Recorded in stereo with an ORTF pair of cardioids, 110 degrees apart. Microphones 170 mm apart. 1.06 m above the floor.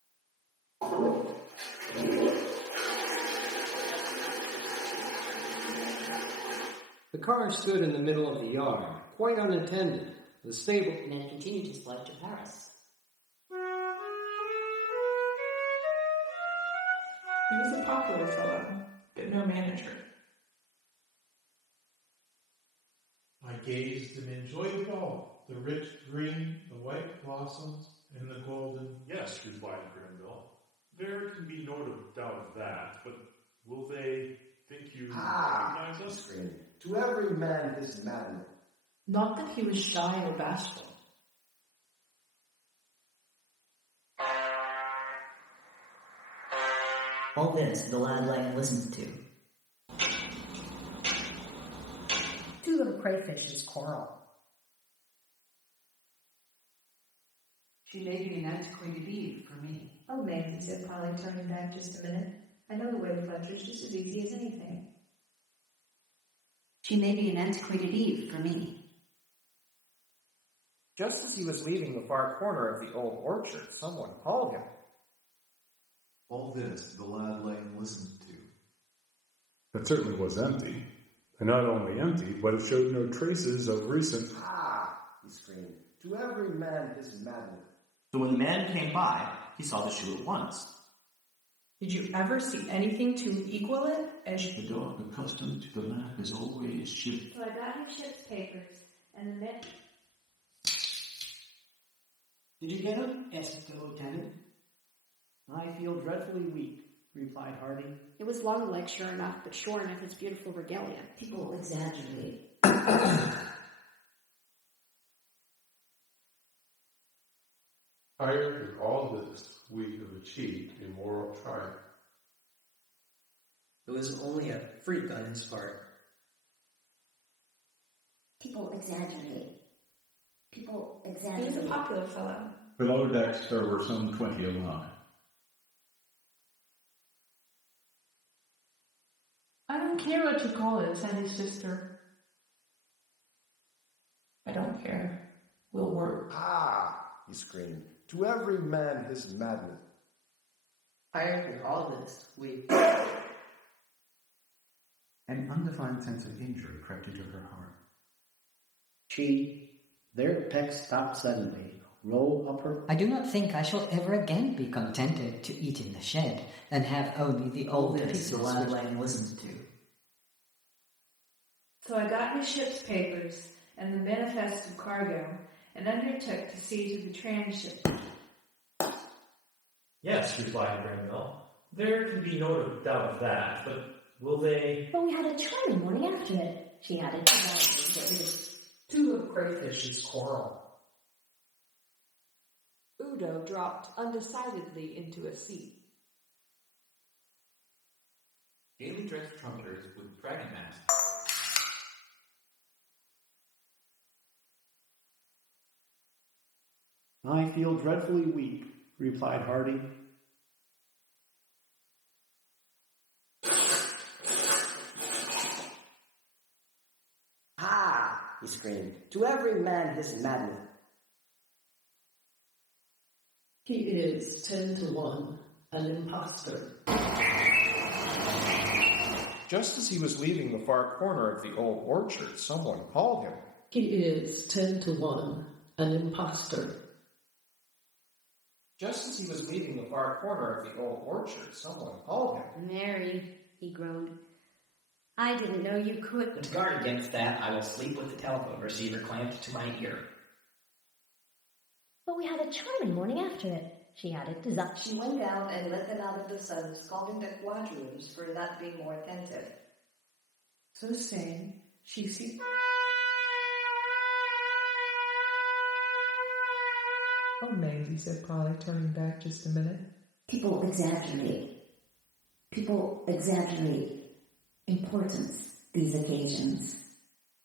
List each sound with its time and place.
0.8 s a toilet flushing: 60° right, 2.5 m
7.1 s a man speaking: 30° right, 0.6 m
11.0 s a woman speaking: 40° right, 1.0 m
13.5 s a flute: 35° right, 1.7 m
17.5 s a woman speaking: 60° right, 1.5 m
23.4 s a man speaking: 60° right, 2 m
29.1 s a man speaking: 55° right, 1.5 m
35.1 s a man speaking: 70° right, 2 m
39.1 s a woman speaking: 55° right, 1.2 m
44.2 s a buzzer: 35° right, 1.0 m
47.4 s a man speaking: 40° right, 1.0 m
49.9 s ticking: 35° right, 0.8 m
52.6 s a woman speaking: 15° left, 0.6 m
57.9 s a woman speaking: 60° right, 2 m
60.1 s a woman speaking: 60° right, 2 m
66.8 s a woman speaking: 65° right, 0.9 m
71.0 s a man speaking: 10° right, 0.7 m
76.3 s a man speaking: 60° right, 1.3 m
79.7 s a man speaking: 20° right, 0.6 m
84.3 s a man speaking: 60° right, 0.7 m
88.1 s a man speaking: 15° right, 1.0 m
91.8 s a woman speaking: 40° right, 1.1 m
94.6 s a man speaking: 25° right, 1.2 m
97.3 s a woman speaking: 50° right, 1.0 m
99.6 s a crack: 20° right, 0.9 m
102.6 s a man speaking: 35° right, 1.5 m
105.5 s a man speaking: 70° right, 0.7 m
108.2 s a woman speaking: 35° right, 0.6 m
111.2 s a woman speaking: 45° right, 2 m
112.6 s throat clearing: 40° left, 0.5 m
118.2 s a man speaking: 50° right, 2.0 m
123.9 s a man speaking: 55° right, 1.1 m
128.4 s a woman speaking: 70° right, 1.2 m
131.4 s a woman speaking: 45° right, 1.2 m
132.8 s a man speaking: 15° right, 0.8 m
139.7 s a woman speaking: 25° right, 1.1 m
144.5 s a woman speaking: 35° right, 1.2 m
146.3 s a man speaking: 50° left, 0.5 m
151.1 s a man speaking: 65° right, 1.0 m
152.7 s a scream: 65° right, 1.4 m
155.3 s a man speaking: 15° right, 0.9 m
159.1 s a man speaking: 65° right, 0.7 m
162.9 s a man speaking: straight ahead, 0.8 m
167.7 s a man speaking: 60° right, 1.2 m
171.8 s a woman speaking: 55° right, 1.1 m
177.8 s an explosion: 15° left, 0.5 m
180.0 s a man speaking: 45° right, 1.4 m
184.9 s a woman speaking: 60° right, 1.0 m
187.3 s breaking glass: 35° right, 1.1 m
188.9 s a woman speaking: 55° right, 2.0 m
193.0 s a woman speaking: 30° right, 0.7 m
198.8 s a man speaking: 55° right, 1.5 m
200.9 s a camera shutter: 60° left, 0.6 m
207.2 s a man speaking: 55° right, 0.6 m
213.4 s writing: 65° right, 2 m
217.6 s a man speaking: 40° right, 0.6 m
223.7 s a woman speaking: 45° right, 1.9 m
226.9 s a bird: 60° right, 1.0 m
229.5 s a man speaking: 55° left, 0.5 m
233.7 s a woman speaking: 30° right, 0.9 m
238.8 s a man speaking: 35° right, 1.1 m
242.6 s a woman speaking: 55° right, 0.6 m
246.3 s a man speaking: 50° right, 1.4 m
252.1 s a woman speaking: 5° left, 0.6 m
254.8 s a woman speaking: 70° right, 1.4 m
260.8 s a woman speaking: 65° right, 0.9 m
262.4 s a trumpet: 55° right, 1.3 m
267.4 s a woman speaking: 20° left, 0.5 m
270.3 s a woman speaking: 50° right, 0.8 m